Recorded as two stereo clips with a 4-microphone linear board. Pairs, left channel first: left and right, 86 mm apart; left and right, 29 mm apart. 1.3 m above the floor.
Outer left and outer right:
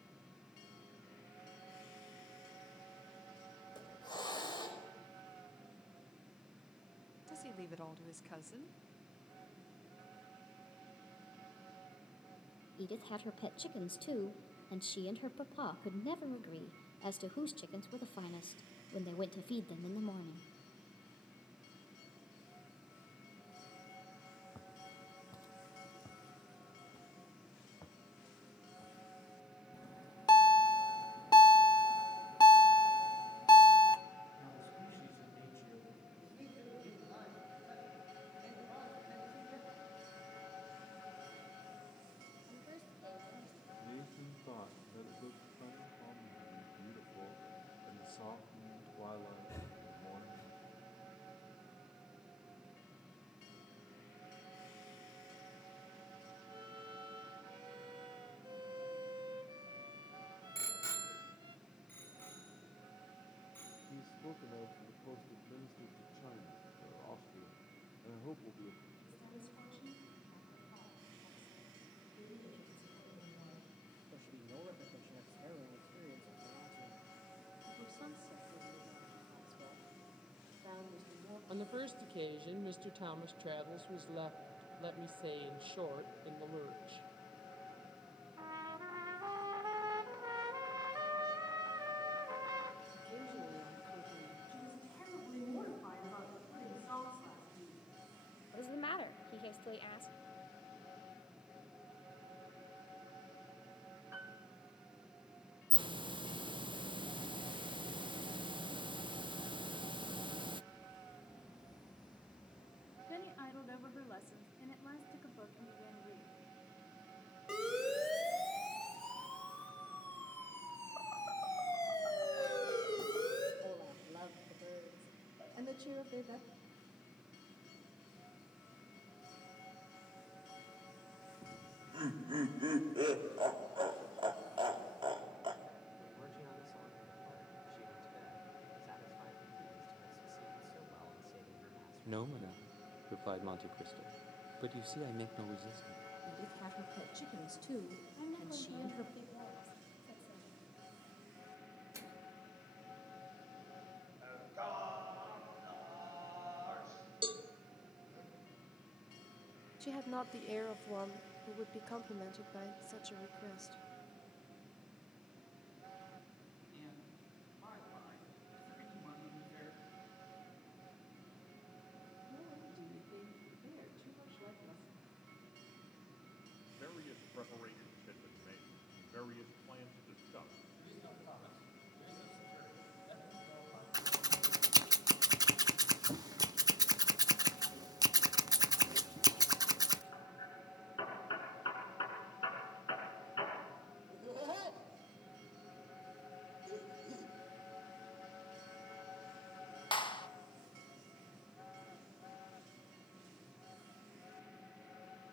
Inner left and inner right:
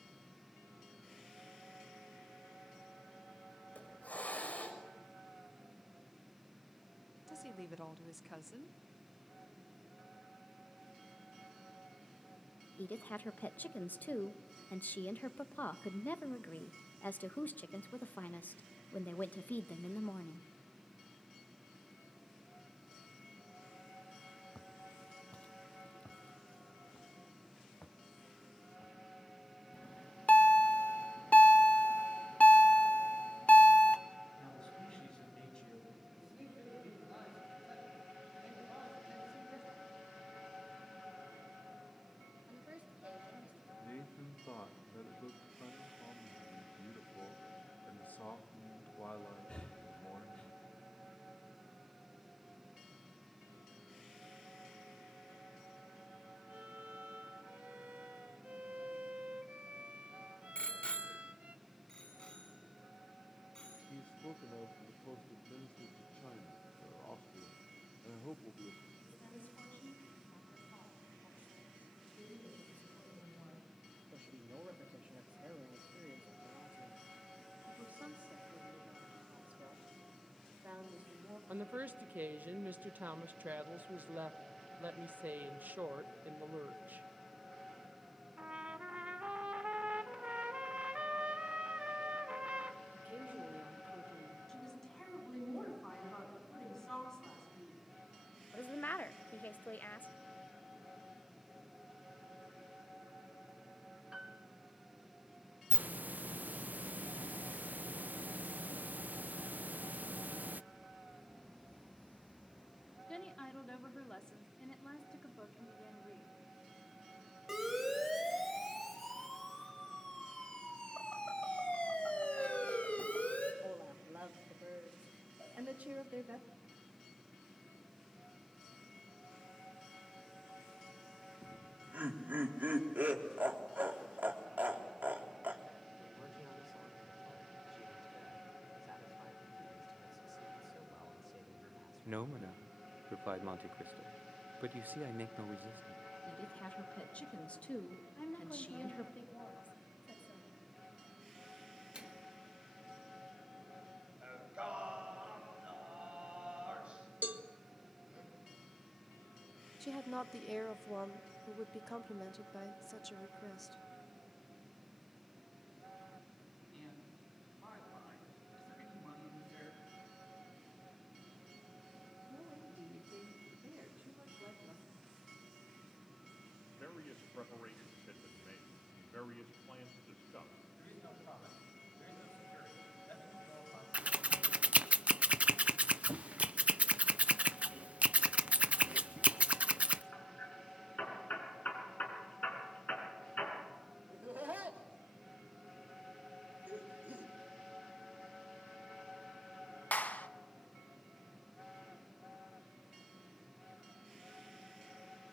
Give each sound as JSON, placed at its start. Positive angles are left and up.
{"t": 3.8, "sound": "a hiss", "side_deg": 60, "distance_m": 6.0}
{"t": 7.3, "sound": "a woman speaking", "side_deg": 0, "distance_m": 0.8}
{"t": 12.8, "sound": "a woman speaking", "side_deg": 80, "distance_m": 1.0}
{"t": 24.6, "sound": "footsteps", "side_deg": 35, "distance_m": 1.8}
{"t": 29.7, "sound": "a bell", "side_deg": 55, "distance_m": 1.5}
{"t": 34.4, "sound": "a man speaking", "side_deg": 30, "distance_m": 9.0}
{"t": 36.0, "sound": "a man speaking", "side_deg": -10, "distance_m": 7.5}
{"t": 42.5, "sound": "a woman speaking", "side_deg": -55, "distance_m": 3.5}
{"t": 43.8, "sound": "a man speaking", "side_deg": 80, "distance_m": 2.0}
{"t": 49.5, "sound": "breathing", "side_deg": 35, "distance_m": 1.3}
{"t": 56.5, "sound": "a violin", "side_deg": -65, "distance_m": 1.8}
{"t": 60.5, "sound": "a bicycle bell", "side_deg": 40, "distance_m": 2.0}
{"t": 61.9, "sound": "a bicycle bell", "side_deg": 25, "distance_m": 8.0}
{"t": 63.9, "sound": "a man speaking", "side_deg": 50, "distance_m": 0.8}
{"t": 69.0, "sound": "a woman speaking", "side_deg": 85, "distance_m": 9.5}
{"t": 72.2, "sound": "a woman speaking", "side_deg": 80, "distance_m": 9.5}
{"t": 74.1, "sound": "a man speaking", "side_deg": -50, "distance_m": 1.7}
{"t": 77.7, "sound": "a woman speaking", "side_deg": -60, "distance_m": 3.0}
{"t": 81.5, "sound": "a woman speaking", "side_deg": -75, "distance_m": 0.9}
{"t": 88.4, "sound": "a trumpet", "side_deg": -50, "distance_m": 1.6}
{"t": 92.9, "sound": "a woman speaking", "side_deg": -75, "distance_m": 4.0}
{"t": 94.5, "sound": "a woman speaking", "side_deg": 20, "distance_m": 9.5}
{"t": 98.5, "sound": "a woman speaking", "side_deg": 80, "distance_m": 0.7}
{"t": 104.1, "sound": "a piano", "side_deg": -30, "distance_m": 2.5}
{"t": 105.7, "sound": "a hiss", "side_deg": -70, "distance_m": 0.5}
{"t": 110.7, "sound": "footsteps", "side_deg": 20, "distance_m": 1.9}
{"t": 113.1, "sound": "a woman speaking", "side_deg": 30, "distance_m": 2.5}
{"t": 117.5, "sound": "a siren", "side_deg": -10, "distance_m": 5.5}
{"t": 123.6, "sound": "a woman speaking", "side_deg": -60, "distance_m": 2.0}
{"t": 125.4, "sound": "a cowbell", "side_deg": 0, "distance_m": 10.0}
{"t": 131.4, "sound": "laughter", "side_deg": -80, "distance_m": 4.0}
{"t": 136.0, "sound": "a man speaking", "side_deg": 0, "distance_m": 4.0}
{"t": 142.1, "sound": "a man speaking", "side_deg": -75, "distance_m": 0.6}
{"t": 146.2, "sound": "a woman speaking", "side_deg": 50, "distance_m": 2.0}
{"t": 148.2, "sound": "a woman speaking", "side_deg": 80, "distance_m": 3.0}
{"t": 151.9, "sound": "a microwave", "side_deg": -35, "distance_m": 1.9}
{"t": 154.2, "sound": "singing", "side_deg": -35, "distance_m": 6.5}
{"t": 157.2, "sound": "a cowbell", "side_deg": -75, "distance_m": 1.4}
{"t": 159.8, "sound": "a woman speaking", "side_deg": 5, "distance_m": 0.7}
{"t": 166.7, "sound": "a man speaking", "side_deg": 20, "distance_m": 8.5}
{"t": 172.3, "sound": "a woman speaking", "side_deg": -70, "distance_m": 3.0}
{"t": 176.7, "sound": "a man speaking", "side_deg": 30, "distance_m": 1.6}
{"t": 180.8, "sound": "a man speaking", "side_deg": 80, "distance_m": 8.0}
{"t": 183.9, "sound": "scissors", "side_deg": -45, "distance_m": 0.6}
{"t": 190.1, "sound": "hammering", "side_deg": 65, "distance_m": 6.5}
{"t": 194.1, "sound": "laughter", "side_deg": -80, "distance_m": 3.5}
{"t": 199.9, "sound": "a clap", "side_deg": 70, "distance_m": 1.0}